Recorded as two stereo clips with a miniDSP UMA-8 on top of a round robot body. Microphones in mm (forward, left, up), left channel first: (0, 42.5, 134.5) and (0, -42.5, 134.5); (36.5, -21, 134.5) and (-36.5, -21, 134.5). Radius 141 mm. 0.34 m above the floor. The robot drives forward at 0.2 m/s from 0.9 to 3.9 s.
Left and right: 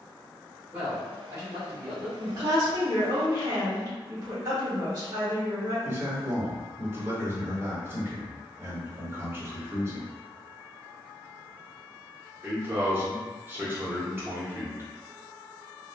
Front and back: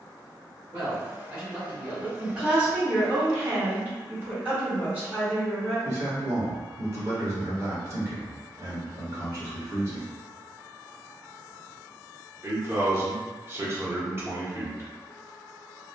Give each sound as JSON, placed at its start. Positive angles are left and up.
{"t": 0.7, "sound": "a man speaking", "azimuth_deg": -115, "distance_m": 1.6}
{"t": 2.2, "sound": "a woman speaking", "azimuth_deg": -110, "distance_m": 1.5}
{"t": 5.8, "sound": "a man speaking", "azimuth_deg": -145, "distance_m": 1.4}
{"t": 12.4, "sound": "a man speaking", "azimuth_deg": -140, "distance_m": 1.1}